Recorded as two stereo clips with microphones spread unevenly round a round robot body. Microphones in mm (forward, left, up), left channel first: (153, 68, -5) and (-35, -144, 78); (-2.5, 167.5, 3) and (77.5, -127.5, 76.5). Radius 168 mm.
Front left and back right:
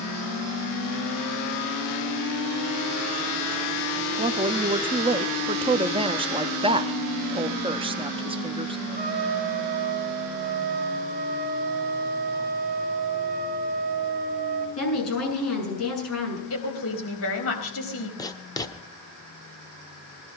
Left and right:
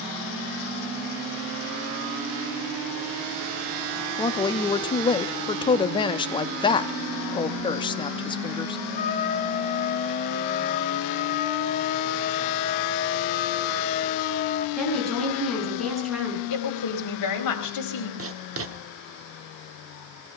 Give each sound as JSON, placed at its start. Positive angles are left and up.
{"t": 4.2, "sound": "a woman speaking", "azimuth_deg": 145, "distance_m": 0.6}
{"t": 8.9, "sound": "a trumpet", "azimuth_deg": 160, "distance_m": 1.9}
{"t": 14.8, "sound": "a woman speaking", "azimuth_deg": 15, "distance_m": 7.0}
{"t": 16.5, "sound": "a woman speaking", "azimuth_deg": 85, "distance_m": 4.0}
{"t": 18.2, "sound": "writing", "azimuth_deg": -25, "distance_m": 1.3}